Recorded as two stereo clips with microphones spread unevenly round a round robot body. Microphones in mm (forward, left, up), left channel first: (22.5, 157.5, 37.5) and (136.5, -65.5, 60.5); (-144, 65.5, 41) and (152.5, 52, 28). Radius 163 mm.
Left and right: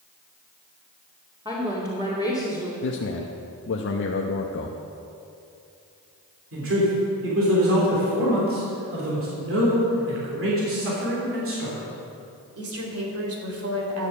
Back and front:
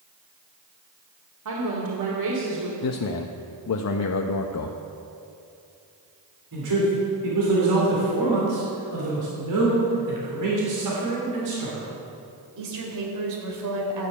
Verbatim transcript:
This man was Ramiro Norco. In truth, it was the result of four months of the most noble and courageous suffering and struggle. Eastern papers were full of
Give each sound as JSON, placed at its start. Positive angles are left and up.
{"t": 1.4, "sound": "a woman speaking", "azimuth_deg": 10, "distance_m": 2.5}
{"t": 2.8, "sound": "a man speaking", "azimuth_deg": 145, "distance_m": 0.7}
{"t": 6.5, "sound": "a man speaking", "azimuth_deg": -30, "distance_m": 3.0}
{"t": 12.6, "sound": "a woman speaking", "azimuth_deg": -35, "distance_m": 3.0}